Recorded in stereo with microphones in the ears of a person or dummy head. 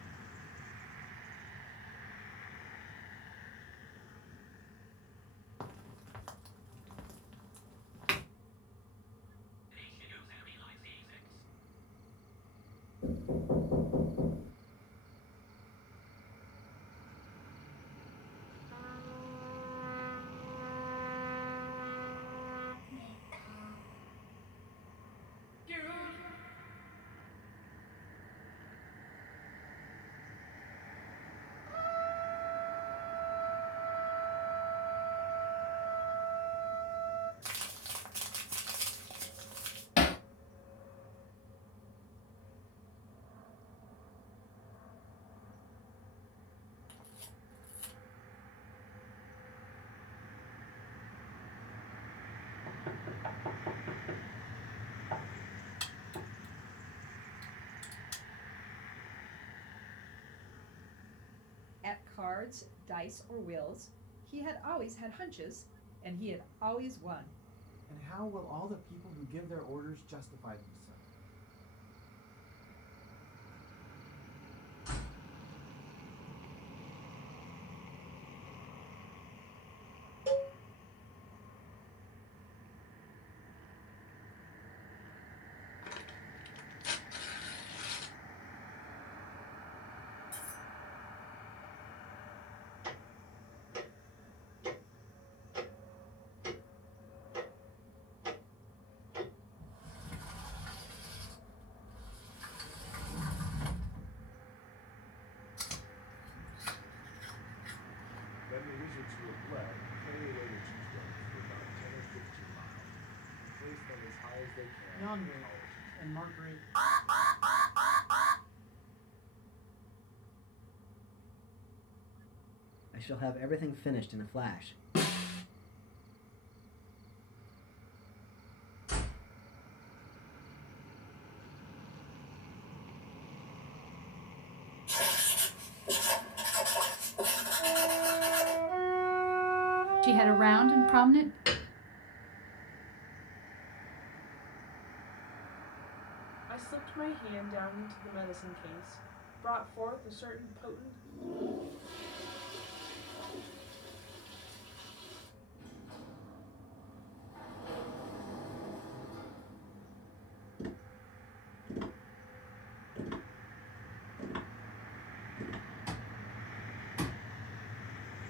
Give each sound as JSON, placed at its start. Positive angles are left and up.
{"t": 5.6, "sound": "a crack", "side_deg": -5, "distance_m": 0.6}
{"t": 9.7, "sound": "whispering", "side_deg": 5, "distance_m": 0.7}
{"t": 13.0, "sound": "knocking", "side_deg": 55, "distance_m": 1.2}
{"t": 18.7, "sound": "a trumpet", "side_deg": -25, "distance_m": 0.6}
{"t": 22.8, "sound": "a child speaking", "side_deg": 35, "distance_m": 1.6}
{"t": 25.7, "sound": "singing", "side_deg": 20, "distance_m": 1.3}
{"t": 31.7, "sound": "a trumpet", "side_deg": -85, "distance_m": 0.7}
{"t": 37.4, "sound": "crumpling", "side_deg": -15, "distance_m": 0.6}
{"t": 40.0, "sound": "hammering", "side_deg": 40, "distance_m": 0.5}
{"t": 46.9, "sound": "a camera shutter", "side_deg": 15, "distance_m": 0.6}
{"t": 52.7, "sound": "knocking", "side_deg": -30, "distance_m": 0.6}
{"t": 55.8, "sound": "a crack", "side_deg": 5, "distance_m": 2.5}
{"t": 61.8, "sound": "a woman speaking", "side_deg": -35, "distance_m": 0.6}
{"t": 67.9, "sound": "a man speaking", "side_deg": -15, "distance_m": 1.4}
{"t": 74.8, "sound": "a door slam", "side_deg": 15, "distance_m": 1.9}
{"t": 80.3, "sound": "a cowbell", "side_deg": -10, "distance_m": 1.0}
{"t": 85.8, "sound": "tearing paper", "side_deg": 45, "distance_m": 0.6}
{"t": 90.3, "sound": "cutlery clinking", "side_deg": 30, "distance_m": 1.6}
{"t": 92.8, "sound": "ticking", "side_deg": -10, "distance_m": 1.0}
{"t": 99.6, "sound": "a sliding door", "side_deg": -5, "distance_m": 2.0}
{"t": 105.6, "sound": "chewing", "side_deg": 0, "distance_m": 2.5}
{"t": 108.5, "sound": "a man speaking", "side_deg": 10, "distance_m": 1.5}
{"t": 115.0, "sound": "a man speaking", "side_deg": -5, "distance_m": 0.9}
{"t": 116.8, "sound": "an alarm", "side_deg": -45, "distance_m": 0.5}
{"t": 122.9, "sound": "a man speaking", "side_deg": 50, "distance_m": 0.5}
{"t": 125.0, "sound": "a snare drum", "side_deg": 50, "distance_m": 1.2}
{"t": 128.9, "sound": "a door slam", "side_deg": 30, "distance_m": 1.7}
{"t": 134.9, "sound": "writing", "side_deg": 15, "distance_m": 1.7}
{"t": 137.6, "sound": "a flute", "side_deg": -15, "distance_m": 1.5}
{"t": 140.0, "sound": "a woman speaking", "side_deg": -55, "distance_m": 0.5}
{"t": 141.5, "sound": "a piano", "side_deg": 45, "distance_m": 0.7}
{"t": 146.5, "sound": "a woman speaking", "side_deg": 20, "distance_m": 0.9}
{"t": 151.1, "sound": "a toilet flushing", "side_deg": -5, "distance_m": 2.0}
{"t": 155.5, "sound": "a sliding door", "side_deg": 15, "distance_m": 1.6}
{"t": 160.6, "sound": "tapping", "side_deg": -5, "distance_m": 2.5}
{"t": 165.9, "sound": "an alarm clock", "side_deg": -10, "distance_m": 1.3}